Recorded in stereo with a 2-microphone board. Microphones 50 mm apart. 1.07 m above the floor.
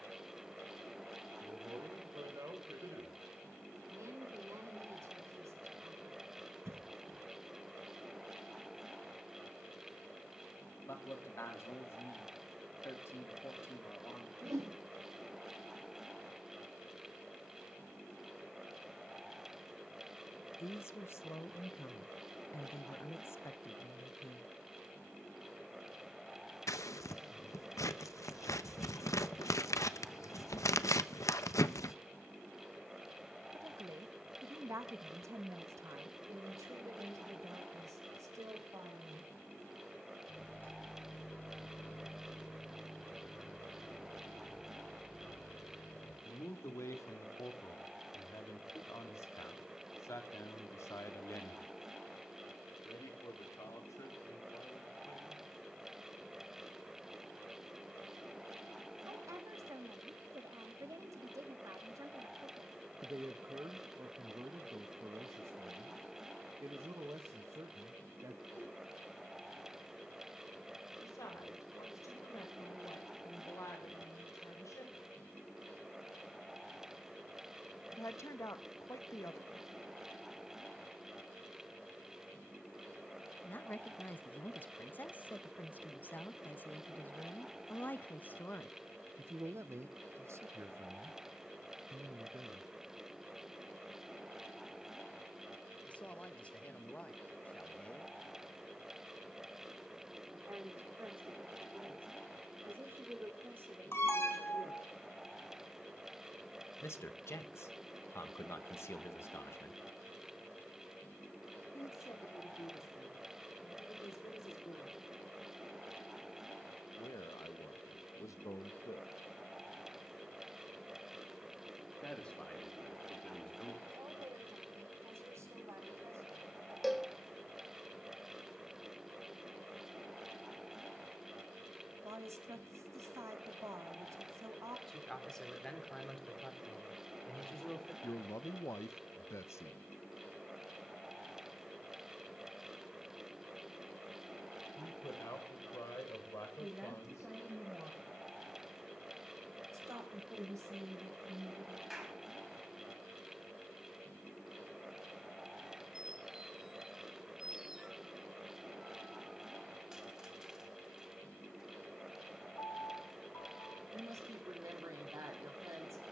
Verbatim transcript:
But what the bands will from thirteen to fourteen are on. These were slow in coming, and they were unexpected when they came. Luckily, he came back again in ten minutes' time. They retreated into the darkness, still firing. He moved away from the corporal, and having put on his cap, sat down beside Elena. "Ready for the trial trip?" inquired Quinn. "Oh, ever so many," said Anne, forgetting to be dignified and jumping up quickly. Could they have curbed or converted those ferocious flames? It is little less than certain that... Besides, what's to prevent my wife from blabbing when we try to ship it? It had turned out quite the other way. "Not recognize the youngest princess?" said the prince to himself as he entered his room. "A likely story." "If you will let me, I'll sit here for a minute, and then we'll go." "It's all right, Mister Head on the right," shouted Hale. Anne pressed against the edge, as if she were repressing a feeling of fear. "Mister Jenks!" Tom could not conceal his astonishment. He had said that he would do this thing, and he would be as good as his word. Where, I wonder, was Bone Cliff? Satisfied at length that there was no... Told Bader Company as Bristol Valley president. Boris thrust aside the bar which had so often... Chief officer would then climb onto the platform, in his usual... Fi- Your loving wife, Betsy. He put out the cry of lack of funds. They left playing the water. Stop before you say what you never do. You must keep remembering that your parents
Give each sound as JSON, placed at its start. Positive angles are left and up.
{"t": 1.4, "sound": "a man speaking", "side_deg": -80, "distance_m": 5.0}
{"t": 3.9, "sound": "a woman speaking", "side_deg": -70, "distance_m": 5.5}
{"t": 6.7, "sound": "a cough", "side_deg": -55, "distance_m": 1.3}
{"t": 10.9, "sound": "a man speaking", "side_deg": 55, "distance_m": 3.0}
{"t": 14.4, "sound": "a whoosh", "side_deg": -70, "distance_m": 1.9}
{"t": 20.6, "sound": "a woman speaking", "side_deg": 50, "distance_m": 0.7}
{"t": 26.7, "sound": "scissors", "side_deg": 70, "distance_m": 0.8}
{"t": 33.5, "sound": "a woman speaking", "side_deg": -65, "distance_m": 1.1}
{"t": 36.3, "sound": "a woman speaking", "side_deg": -85, "distance_m": 4.5}
{"t": 40.3, "sound": "a microwave", "side_deg": 35, "distance_m": 4.0}
{"t": 46.2, "sound": "a man speaking", "side_deg": 65, "distance_m": 2.0}
{"t": 52.9, "sound": "a man speaking", "side_deg": 75, "distance_m": 3.5}
{"t": 59.1, "sound": "a woman speaking", "side_deg": -80, "distance_m": 2.0}
{"t": 63.0, "sound": "a man speaking", "side_deg": -60, "distance_m": 1.5}
{"t": 68.5, "sound": "a whoosh", "side_deg": 45, "distance_m": 8.5}
{"t": 71.0, "sound": "a woman speaking", "side_deg": 75, "distance_m": 5.0}
{"t": 77.9, "sound": "a woman speaking", "side_deg": 60, "distance_m": 1.3}
{"t": 83.5, "sound": "a woman speaking", "side_deg": 35, "distance_m": 0.8}
{"t": 89.2, "sound": "a man speaking", "side_deg": -55, "distance_m": 0.7}
{"t": 95.8, "sound": "a man speaking", "side_deg": 25, "distance_m": 1.3}
{"t": 100.3, "sound": "a woman speaking", "side_deg": -45, "distance_m": 3.0}
{"t": 103.9, "sound": "an alarm", "side_deg": 50, "distance_m": 3.0}
{"t": 106.8, "sound": "a man speaking", "side_deg": 55, "distance_m": 1.4}
{"t": 111.7, "sound": "a woman speaking", "side_deg": 65, "distance_m": 3.5}
{"t": 117.0, "sound": "a man speaking", "side_deg": 75, "distance_m": 0.8}
{"t": 122.0, "sound": "a man speaking", "side_deg": 20, "distance_m": 3.0}
{"t": 123.8, "sound": "a woman speaking", "side_deg": -60, "distance_m": 7.5}
{"t": 126.8, "sound": "a cowbell", "side_deg": 0, "distance_m": 1.0}
{"t": 132.0, "sound": "a woman speaking", "side_deg": -65, "distance_m": 2.0}
{"t": 134.9, "sound": "a man speaking", "side_deg": 10, "distance_m": 2.5}
{"t": 138.0, "sound": "a man speaking", "side_deg": 60, "distance_m": 0.7}
{"t": 144.8, "sound": "a man speaking", "side_deg": 65, "distance_m": 3.5}
{"t": 146.6, "sound": "a woman speaking", "side_deg": -10, "distance_m": 5.5}
{"t": 149.7, "sound": "a woman speaking", "side_deg": -80, "distance_m": 5.0}
{"t": 151.9, "sound": "a clap", "side_deg": -5, "distance_m": 5.5}
{"t": 155.7, "sound": "a squeak", "side_deg": -10, "distance_m": 1.9}
{"t": 162.6, "sound": "a piano", "side_deg": 75, "distance_m": 3.0}
{"t": 163.9, "sound": "a woman speaking", "side_deg": -70, "distance_m": 3.0}